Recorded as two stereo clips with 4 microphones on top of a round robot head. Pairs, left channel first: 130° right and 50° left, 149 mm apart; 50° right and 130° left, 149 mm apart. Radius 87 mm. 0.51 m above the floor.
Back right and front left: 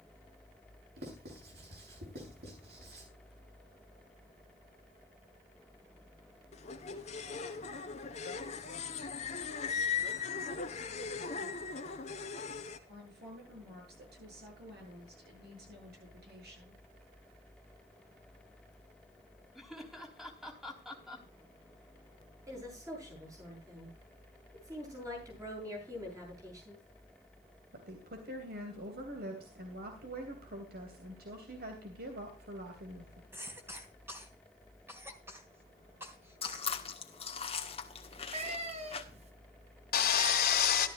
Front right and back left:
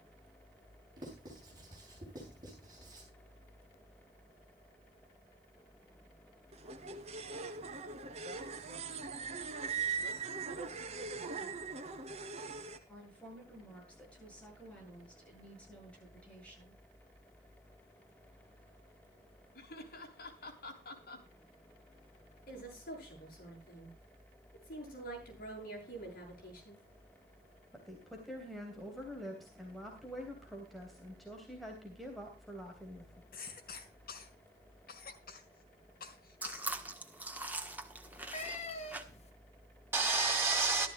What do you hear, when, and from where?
1.0 s writing: 65° left, 9 m
6.5 s a squeak: straight behind, 1.2 m
12.9 s a woman speaking: 35° left, 9 m
19.6 s laughter: 40° right, 3.5 m
22.5 s a woman speaking: 20° right, 9 m
27.7 s a woman speaking: 40° left, 3 m
33.3 s a cough: 25° right, 3.5 m
36.4 s chewing: 155° right, 1.7 m
38.0 s a cat meowing: straight ahead, 2 m
39.9 s sawing: 155° right, 2 m